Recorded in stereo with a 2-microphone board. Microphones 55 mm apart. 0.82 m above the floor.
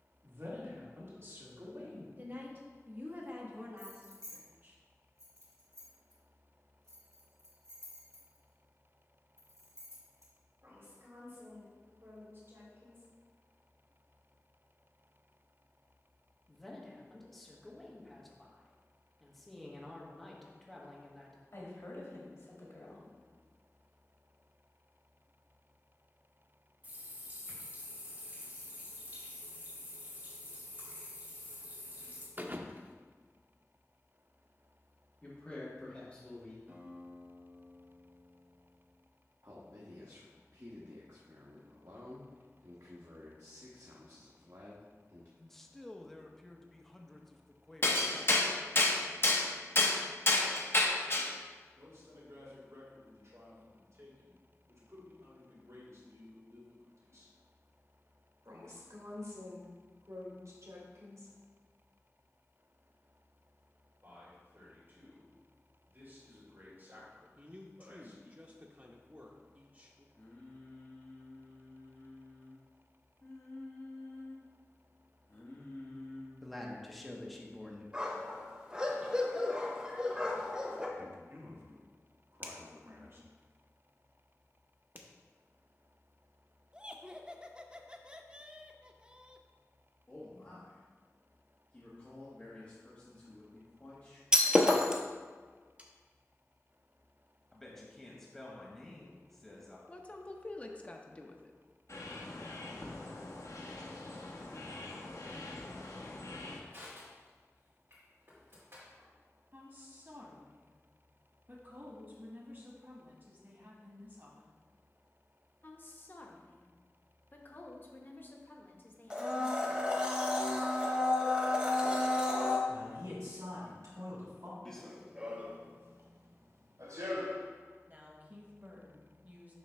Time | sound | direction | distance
0.2 | a man speaking | 50° right (ahead or behind) | 2.5 m
2.2 | a woman speaking | 40° right (ahead or behind) | 1.4 m
3.8 | keys jangling | 65° right (ahead or behind) | 1.9 m
10.6 | a woman speaking | 45° right (ahead or behind) | 3 m
16.5 | a man speaking | 5° left (ahead or behind) | 1.3 m
21.5 | a woman speaking | 65° left (ahead or behind) | 1.9 m
26.8 | a running tap | 30° right (ahead or behind) | 2.5 m
32.4 | a thud | 35° right (ahead or behind) | 0.5 m
35.2 | a man speaking | 25° left (ahead or behind) | 1.6 m
36.7 | a guitar | 30° right (ahead or behind) | 1.9 m
39.4 | a man speaking | 65° right (ahead or behind) | 0.9 m
45.4 | a man speaking | 5° left (ahead or behind) | 0.6 m
47.8 | hammering | 45° left (ahead or behind) | 0.7 m
51.8 | a man speaking | 65° right (ahead or behind) | 2.5 m
58.5 | a woman speaking | 75° right (ahead or behind) | 2 m
64.0 | a man speaking | 40° right (ahead or behind) | 3 m
67.4 | a man speaking | 30° right (ahead or behind) | 0.5 m
70.2 | singing | 45° left (ahead or behind) | 1.2 m
76.4 | a man speaking | centre (ahead or behind) | 0.9 m
77.9 | a dog barking | 15° right (ahead or behind) | 1.0 m
81.0 | a man speaking | 45° right (ahead or behind) | 1.2 m
82.4 | a finger snap | 35° right (ahead or behind) | 0.7 m
86.7 | laughter | 15° right (ahead or behind) | 0.6 m
90.1 | a man speaking | 30° left (ahead or behind) | 1.3 m
94.3 | breaking glass | 15° right (ahead or behind) | 0.8 m
95.8 | sawing | 25° right (ahead or behind) | 0.7 m
97.5 | a man speaking | 10° left (ahead or behind) | 1.0 m
99.9 | a woman speaking | 25° left (ahead or behind) | 0.5 m
101.9 | a bird | 65° left (ahead or behind) | 0.8 m
106.7 | crushing | 50° right (ahead or behind) | 2.5 m
109.5 | a woman speaking | 45° right (ahead or behind) | 1.1 m
115.6 | a woman speaking | 40° left (ahead or behind) | 0.9 m
119.1 | a blender | 20° right (ahead or behind) | 1.0 m
122.7 | a man speaking | 80° right | 3 m
124.7 | running footsteps | 15° left (ahead or behind) | 1.0 m
127.9 | a woman speaking | 30° right (ahead or behind) | 1.0 m